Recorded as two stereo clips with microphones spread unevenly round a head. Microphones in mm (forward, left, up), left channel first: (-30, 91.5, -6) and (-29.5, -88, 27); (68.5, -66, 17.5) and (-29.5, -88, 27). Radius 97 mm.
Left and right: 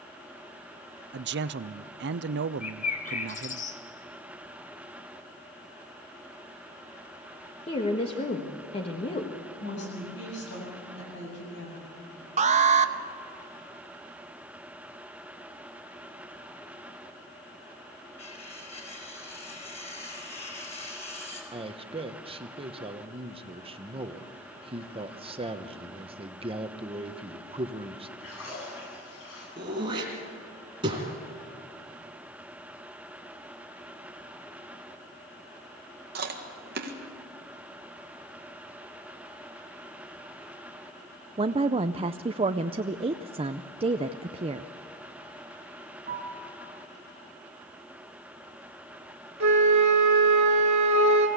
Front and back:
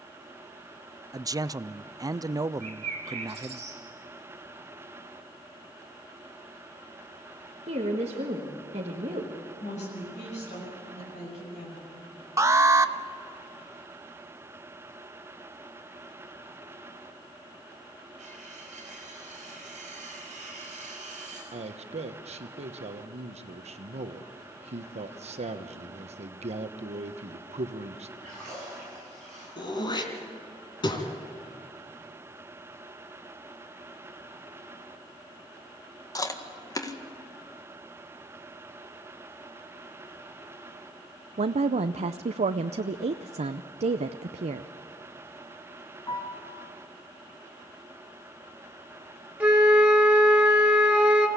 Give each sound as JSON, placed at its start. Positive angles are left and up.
{"t": 1.1, "sound": "a man speaking", "azimuth_deg": -110, "distance_m": 0.5}
{"t": 2.6, "sound": "a bird", "azimuth_deg": 140, "distance_m": 2.5}
{"t": 7.7, "sound": "a woman speaking", "azimuth_deg": 150, "distance_m": 1.5}
{"t": 9.6, "sound": "a woman speaking", "azimuth_deg": 50, "distance_m": 8.0}
{"t": 12.4, "sound": "an alarm", "azimuth_deg": -115, "distance_m": 0.8}
{"t": 18.2, "sound": "cutlery clinking", "azimuth_deg": 150, "distance_m": 5.0}
{"t": 21.5, "sound": "a man speaking", "azimuth_deg": -150, "distance_m": 1.2}
{"t": 28.2, "sound": "a splash", "azimuth_deg": 95, "distance_m": 8.0}
{"t": 29.6, "sound": "throat clearing", "azimuth_deg": -30, "distance_m": 3.0}
{"t": 36.1, "sound": "chewing", "azimuth_deg": -40, "distance_m": 1.8}
{"t": 41.4, "sound": "a woman speaking", "azimuth_deg": -150, "distance_m": 0.5}
{"t": 46.1, "sound": "a piano", "azimuth_deg": -35, "distance_m": 4.5}
{"t": 49.4, "sound": "a flute", "azimuth_deg": -90, "distance_m": 2.5}